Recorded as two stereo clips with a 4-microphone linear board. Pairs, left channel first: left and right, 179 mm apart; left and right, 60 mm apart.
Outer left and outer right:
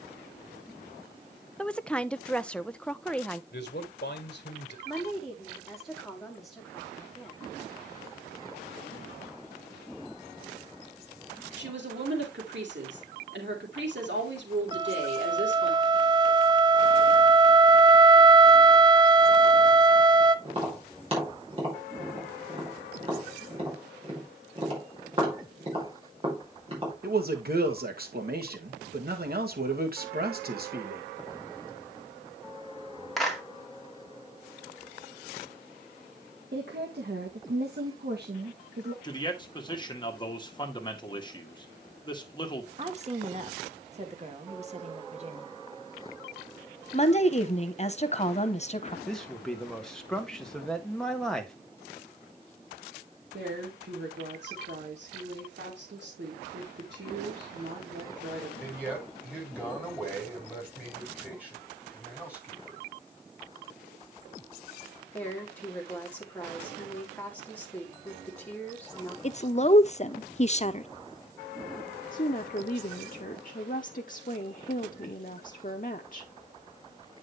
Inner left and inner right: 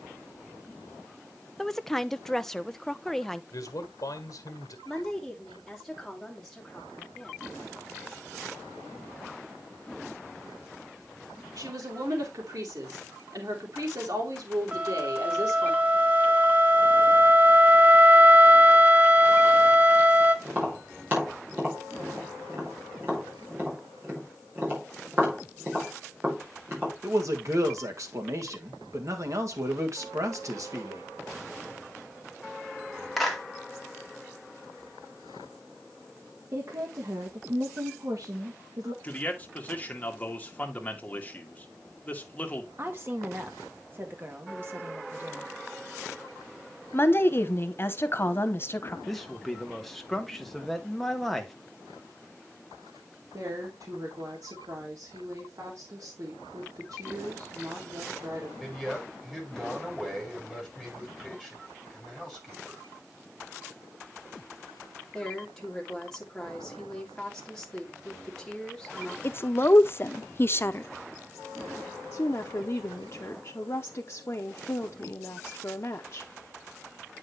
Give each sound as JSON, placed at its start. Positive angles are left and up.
{"t": 1.6, "sound": "a woman speaking", "side_deg": 5, "distance_m": 0.6}
{"t": 3.5, "sound": "a man speaking", "side_deg": 70, "distance_m": 1.5}
{"t": 4.8, "sound": "a woman speaking", "side_deg": 0, "distance_m": 3.0}
{"t": 11.6, "sound": "a woman speaking", "side_deg": -85, "distance_m": 3.0}
{"t": 14.7, "sound": "a flute", "side_deg": -25, "distance_m": 0.8}
{"t": 20.4, "sound": "tapping", "side_deg": -30, "distance_m": 5.5}
{"t": 27.0, "sound": "a man speaking", "side_deg": -60, "distance_m": 2.0}
{"t": 33.2, "sound": "a clap", "side_deg": 0, "distance_m": 2.5}
{"t": 36.5, "sound": "a woman speaking", "side_deg": -65, "distance_m": 1.5}
{"t": 39.0, "sound": "a man speaking", "side_deg": 25, "distance_m": 1.8}
{"t": 42.8, "sound": "a woman speaking", "side_deg": -40, "distance_m": 1.6}
{"t": 46.9, "sound": "a woman speaking", "side_deg": 40, "distance_m": 0.9}
{"t": 49.1, "sound": "a man speaking", "side_deg": 5, "distance_m": 1.5}
{"t": 53.3, "sound": "a woman speaking", "side_deg": -65, "distance_m": 3.0}
{"t": 58.6, "sound": "a man speaking", "side_deg": -5, "distance_m": 7.5}
{"t": 65.1, "sound": "a woman speaking", "side_deg": 10, "distance_m": 2.5}
{"t": 69.2, "sound": "a woman speaking", "side_deg": 40, "distance_m": 0.6}
{"t": 72.1, "sound": "a woman speaking", "side_deg": 50, "distance_m": 0.7}